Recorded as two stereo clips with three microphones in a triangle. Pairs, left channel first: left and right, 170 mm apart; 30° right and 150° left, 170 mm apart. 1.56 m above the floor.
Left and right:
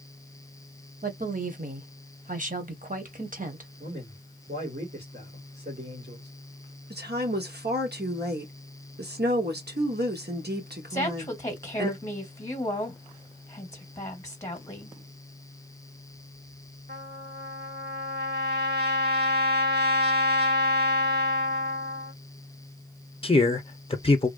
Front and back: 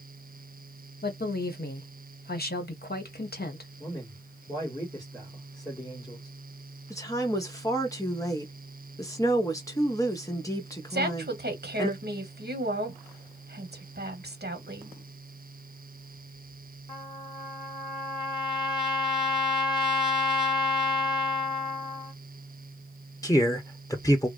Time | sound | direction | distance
1.0 | a woman speaking | 50° right | 0.8 m
3.8 | a man speaking | 100° right | 1.5 m
6.9 | a woman speaking | 100° right | 1.1 m
10.9 | a woman speaking | 160° left | 1.1 m
16.9 | a trumpet | 95° right | 1.4 m
23.2 | a man speaking | 35° left | 0.5 m